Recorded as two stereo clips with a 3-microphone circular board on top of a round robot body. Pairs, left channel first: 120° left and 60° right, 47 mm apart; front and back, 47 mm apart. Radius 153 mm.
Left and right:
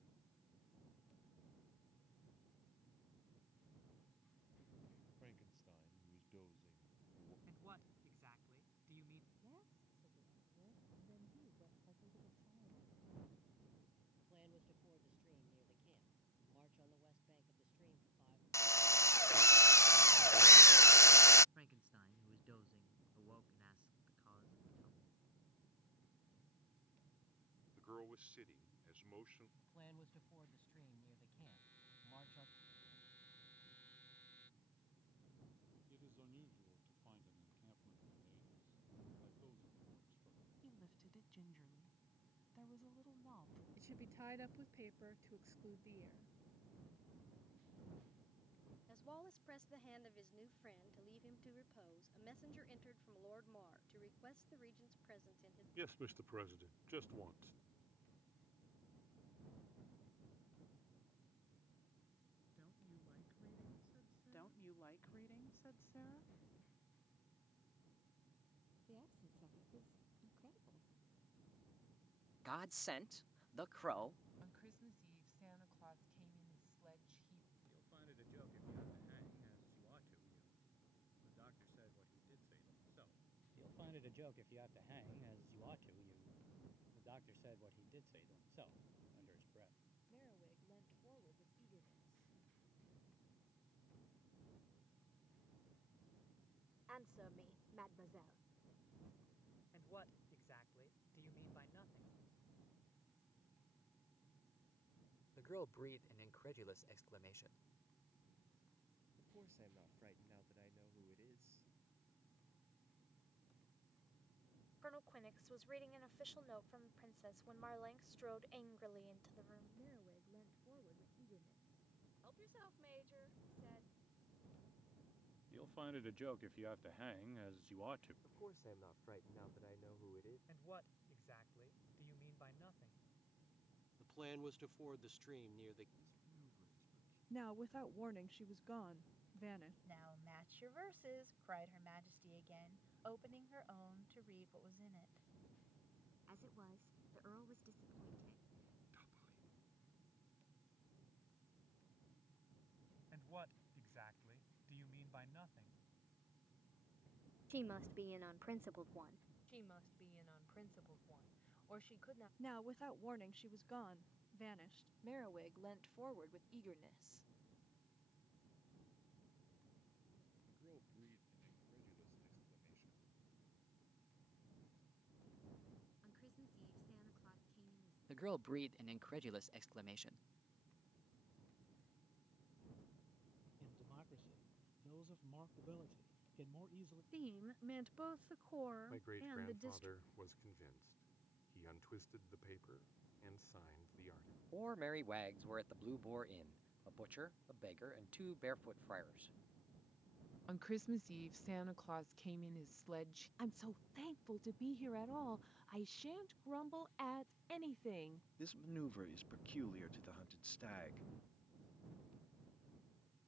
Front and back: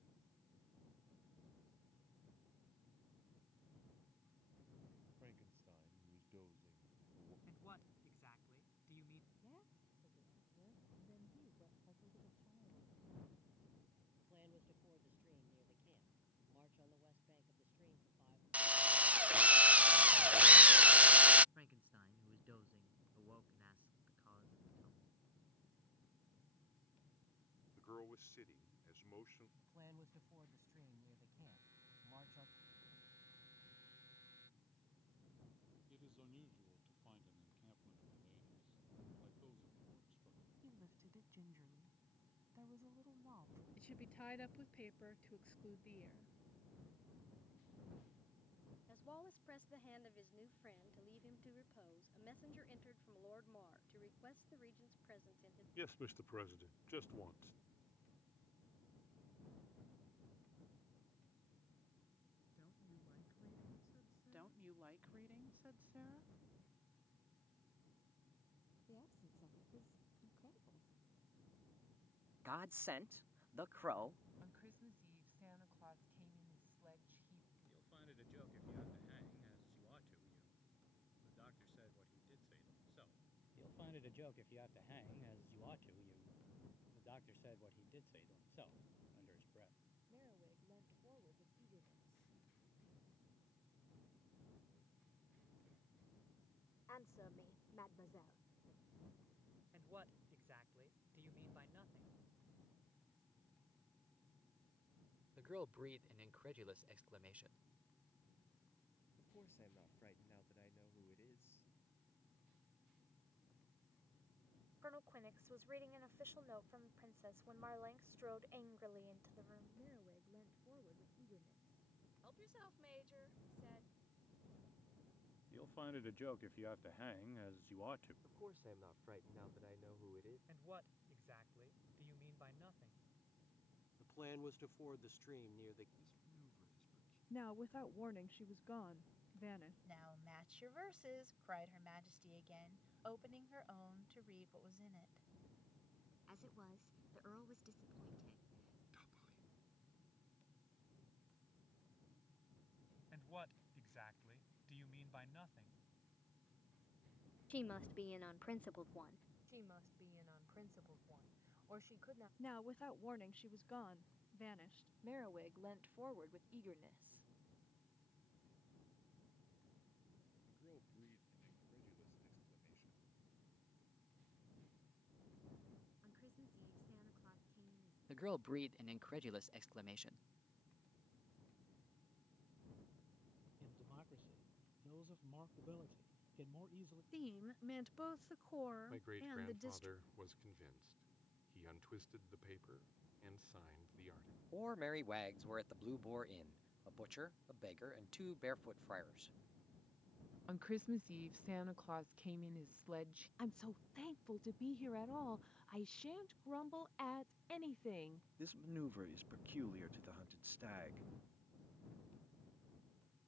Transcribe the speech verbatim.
Frankenstein, who was dozing. And what, exactly, do you mean? Yes, said the officer, and then he got puzzled with a fire on his mind. The plan was to ford the stream near the camp, march on the west bank of the stream for five... Frankenstein, who was dozing, awoke and asked the cause of the trouble. The girl was sitting as motion... The plan was to ford the stream near the camp, march on... It is unusual to find an encampment of natives, like those of Fort Struggle. He lifted it gingerly. There was a little knob. It should be tied up with paper to exclude the air. As Wallace pressed the hand of his new friend to leave him to repose, a messenger entered from Lord Mar to request the Regent's presence in his... Yes, Mister President, just once. Don't you like reading, said Sarah? Don't you like reading, said Sarah? The absence of it was incredible. God sent the crow. On Christmas Eve, Santa Claus came in his sledge. He... You'll find it a joke if you have to hang, as you ought to, you. The doctor said what he did say to himself. You'll find it a joke if you have to hang, as you ought to, you. The doctor said what he did say to himself, under his breath. Merriwig leant forward with eagerness. Answer me, mademoiselle. And what, exactly, do you mean by nothing? The girl breathed an incredulous exclamation. Of course I'm not frightened now that I know who it is. Colonel Quinnox was reading an official note from the princess when Marlanx strode angrily into the room. Merriwig leant forward with eagerness. Help yourself, Major, he said. You'll find it a joke if you have to hang, as you ought to. Of course I'm not frightened now that I know who it is. And what, exactly, do you mean by nothing? The plan was to ford the stream near the... Now, without warning, she was gone, vanished. Now match your verses, cried Her Majesty again, opening her own to read what was in it. As it was, the Earl was disappointed. Doubly. And what, exactly, do you mean by nothing? She must be an unprincipled one. She must be an unprincipled one, or she could not... Now, without warning, she was gone, vanished. Merriwig leant forward with eagerness. The girl breathed an incredulous exclamation. On Christmas Eve, Santa Claus came in his... The girl breathed an incredulous exclamation. In democracy, those of marked ability can more easily... Theme meant both the core and the district. My great-grandfather was convinced. He untwisted the paper and signed the article. Four merry wags were at the Blue Boar Inn, a butcher, a beggar, and two barefoot friars. On Christmas Eve, Santa Claus came in his sledge. I'm so thankful to be here at all. I shan't grumble at anything. This maneuver is peculiar to the hunted stag.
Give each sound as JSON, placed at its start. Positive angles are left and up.
{"t": 5.2, "sound": "a man speaking", "azimuth_deg": -145}
{"t": 7.5, "sound": "a man speaking", "azimuth_deg": -30}
{"t": 9.3, "sound": "a woman speaking", "azimuth_deg": -65}
{"t": 14.2, "sound": "a man speaking", "azimuth_deg": -125}
{"t": 18.5, "sound": "a drill", "azimuth_deg": 120}
{"t": 21.6, "sound": "a man speaking", "azimuth_deg": -125}
{"t": 27.8, "sound": "a man speaking", "azimuth_deg": 0}
{"t": 29.6, "sound": "a man speaking", "azimuth_deg": 180}
{"t": 31.5, "sound": "a buzzer", "azimuth_deg": 180}
{"t": 35.9, "sound": "a man speaking", "azimuth_deg": -105}
{"t": 40.6, "sound": "a woman speaking", "azimuth_deg": -155}
{"t": 43.8, "sound": "a woman speaking", "azimuth_deg": -65}
{"t": 48.9, "sound": "a woman speaking", "azimuth_deg": 55}
{"t": 55.8, "sound": "a man speaking", "azimuth_deg": -30}
{"t": 62.5, "sound": "a woman speaking", "azimuth_deg": 5}
{"t": 64.3, "sound": "a woman speaking", "azimuth_deg": 135}
{"t": 68.9, "sound": "a woman speaking", "azimuth_deg": 5}
{"t": 72.5, "sound": "a man speaking", "azimuth_deg": -150}
{"t": 74.4, "sound": "a woman speaking", "azimuth_deg": -130}
{"t": 77.7, "sound": "a man speaking", "azimuth_deg": -90}
{"t": 83.5, "sound": "a man speaking", "azimuth_deg": -40}
{"t": 90.1, "sound": "a woman speaking", "azimuth_deg": -160}
{"t": 96.9, "sound": "a woman speaking", "azimuth_deg": 10}
{"t": 99.7, "sound": "a man speaking", "azimuth_deg": 140}
{"t": 105.4, "sound": "a man speaking", "azimuth_deg": 120}
{"t": 109.2, "sound": "a man speaking", "azimuth_deg": -35}
{"t": 114.8, "sound": "a woman speaking", "azimuth_deg": -150}
{"t": 119.8, "sound": "a woman speaking", "azimuth_deg": -120}
{"t": 122.2, "sound": "a woman speaking", "azimuth_deg": -110}
{"t": 125.5, "sound": "a man speaking", "azimuth_deg": 5}
{"t": 128.2, "sound": "a man speaking", "azimuth_deg": 130}
{"t": 130.5, "sound": "a man speaking", "azimuth_deg": 145}
{"t": 134.0, "sound": "a man speaking", "azimuth_deg": 20}
{"t": 136.0, "sound": "a man speaking", "azimuth_deg": -75}
{"t": 137.3, "sound": "a woman speaking", "azimuth_deg": 35}
{"t": 139.8, "sound": "a woman speaking", "azimuth_deg": -110}
{"t": 146.3, "sound": "a woman speaking", "azimuth_deg": -100}
{"t": 148.9, "sound": "whispering", "azimuth_deg": -105}
{"t": 153.1, "sound": "a man speaking", "azimuth_deg": -85}
{"t": 157.5, "sound": "a woman speaking", "azimuth_deg": -50}
{"t": 159.5, "sound": "a woman speaking", "azimuth_deg": -175}
{"t": 162.4, "sound": "a woman speaking", "azimuth_deg": 55}
{"t": 165.0, "sound": "a woman speaking", "azimuth_deg": -135}
{"t": 170.5, "sound": "a man speaking", "azimuth_deg": -35}
{"t": 176.0, "sound": "a woman speaking", "azimuth_deg": -145}
{"t": 178.1, "sound": "a man speaking", "azimuth_deg": -125}
{"t": 183.6, "sound": "a man speaking", "azimuth_deg": -120}
{"t": 187.1, "sound": "a woman speaking", "azimuth_deg": -90}
{"t": 188.9, "sound": "a man speaking", "azimuth_deg": 115}
{"t": 194.5, "sound": "a man speaking", "azimuth_deg": -105}
{"t": 200.5, "sound": "a woman speaking", "azimuth_deg": -155}
{"t": 203.4, "sound": "a woman speaking", "azimuth_deg": 45}
{"t": 208.4, "sound": "a man speaking", "azimuth_deg": 170}